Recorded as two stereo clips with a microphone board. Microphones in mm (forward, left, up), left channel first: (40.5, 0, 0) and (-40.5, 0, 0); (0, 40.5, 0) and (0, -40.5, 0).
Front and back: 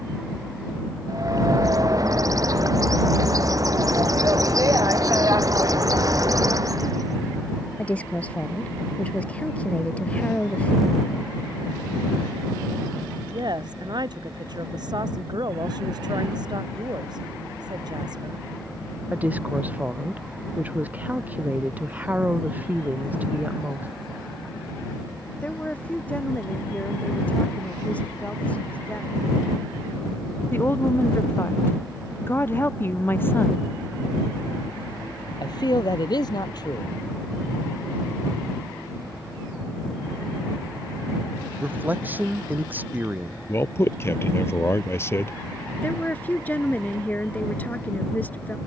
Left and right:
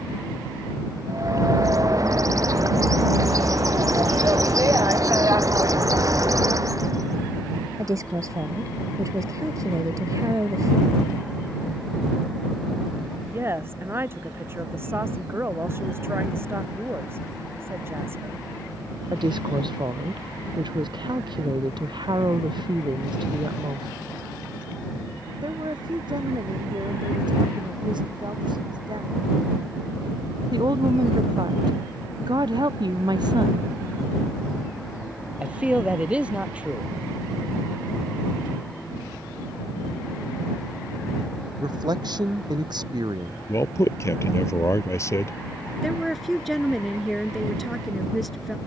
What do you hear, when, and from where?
1.1 s a bird: 135° right
7.8 s a woman speaking: 70° right
13.2 s a woman speaking: 150° right
19.1 s a woman speaking: 110° right
25.4 s a woman speaking: 75° right
30.5 s a woman speaking: 65° right
35.4 s a man speaking: 15° right
41.6 s a man speaking: 110° right
43.5 s a man speaking: 50° left
45.8 s a woman speaking: 5° left